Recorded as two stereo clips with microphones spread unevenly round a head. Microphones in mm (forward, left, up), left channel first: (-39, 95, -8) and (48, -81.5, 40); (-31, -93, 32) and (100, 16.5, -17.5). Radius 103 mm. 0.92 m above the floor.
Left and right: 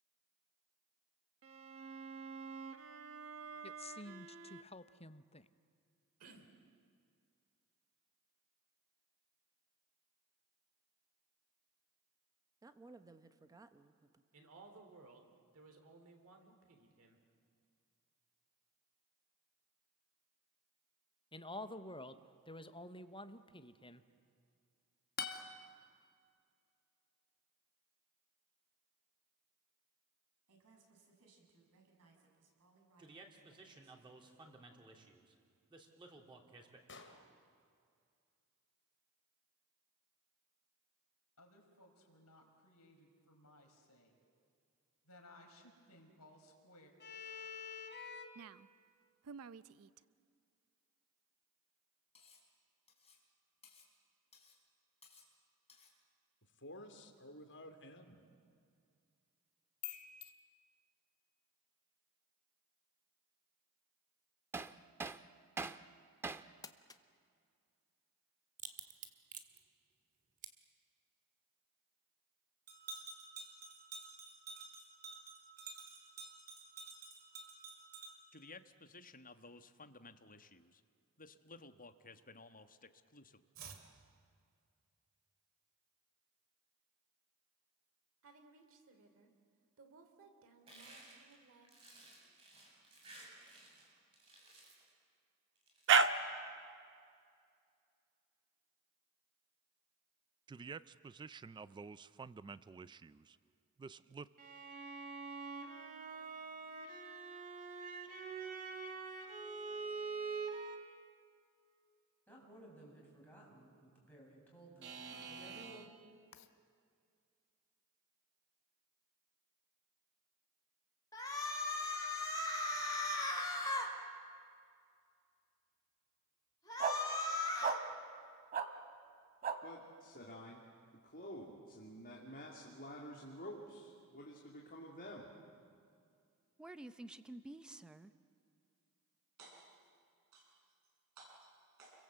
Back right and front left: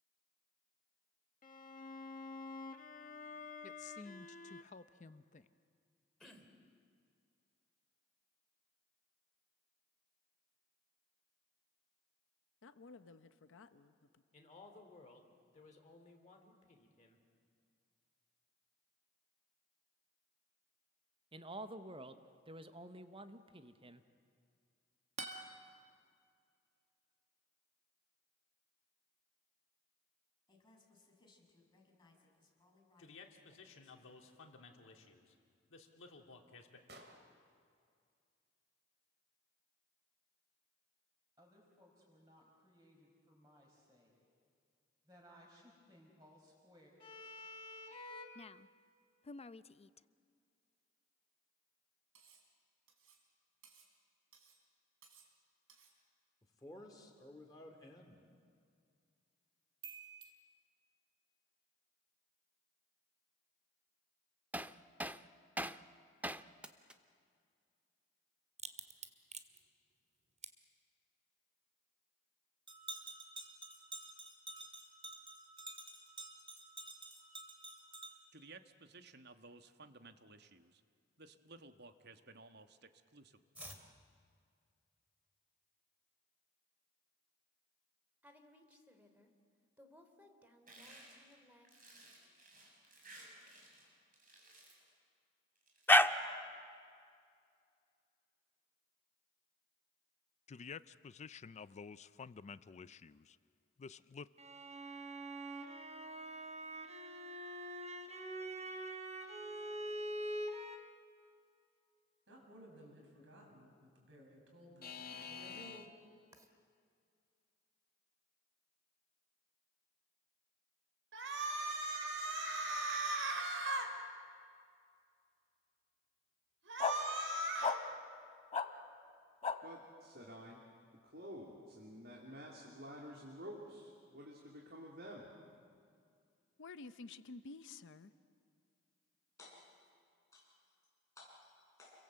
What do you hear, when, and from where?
1.4 s a violin: 95° right, 1.2 m
3.6 s a woman speaking: 160° left, 0.7 m
6.2 s throat clearing: 50° right, 2.5 m
12.6 s a woman speaking: 145° right, 1.2 m
14.3 s a man speaking: 90° right, 3.5 m
21.3 s a man speaking: 75° left, 1.0 m
25.2 s a guitar: 85° left, 1.8 m
30.5 s a woman speaking: 75° right, 7 m
33.0 s a man speaking: 135° right, 3 m
36.9 s an explosion: 85° left, 2.5 m
41.4 s a woman speaking: 115° left, 5 m
47.0 s a violin: 160° left, 1.7 m
48.4 s a woman speaking: 80° right, 0.7 m
52.1 s cutlery clinking: 50° left, 4.5 m
56.4 s a man speaking: 145° left, 2.5 m
59.8 s a chime: 115° left, 1.6 m
64.5 s hammering: 65° right, 0.5 m
66.6 s crumpling: 95° left, 1.0 m
68.6 s a crack: 10° right, 1.8 m
72.7 s a bell: 25° right, 4 m
78.3 s a man speaking: 70° left, 1.1 m
83.5 s chopping: 45° right, 2.5 m
88.2 s a woman speaking: 40° right, 3.5 m
90.7 s crushing: straight ahead, 8 m
95.9 s a dog barking: 70° right, 0.8 m
100.5 s a man speaking: 135° right, 0.5 m
104.4 s a violin: 15° right, 2.5 m
112.3 s a woman speaking: 35° left, 7.5 m
114.8 s a buzzer: 100° right, 1.8 m
116.3 s writing: 125° left, 1.1 m
121.1 s a shout: 45° left, 4.5 m
126.8 s a dog barking: 100° right, 1.6 m
129.6 s a man speaking: 75° left, 2.5 m
136.6 s a woman speaking: 160° right, 0.8 m
139.4 s hammering: 70° right, 9.5 m